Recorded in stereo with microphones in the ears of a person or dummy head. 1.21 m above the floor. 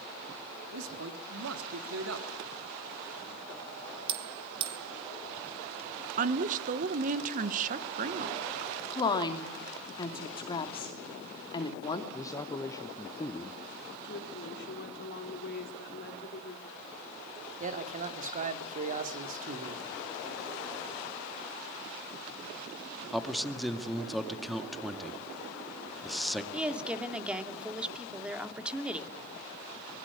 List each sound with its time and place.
0.7 s a man speaking: 70° right (ahead or behind), 2 m
4.1 s a bell: 35° right (ahead or behind), 2 m
6.2 s a woman speaking: 45° right (ahead or behind), 1.2 m
8.9 s a woman speaking: 30° left (ahead or behind), 2.5 m
12.1 s a man speaking: 20° left (ahead or behind), 1.0 m
14.0 s a woman speaking: 65° left (ahead or behind), 3.5 m
17.6 s a man speaking: 35° right (ahead or behind), 2.5 m
23.1 s a man speaking: 5° right (ahead or behind), 2 m
26.5 s a woman speaking: 10° right (ahead or behind), 2.5 m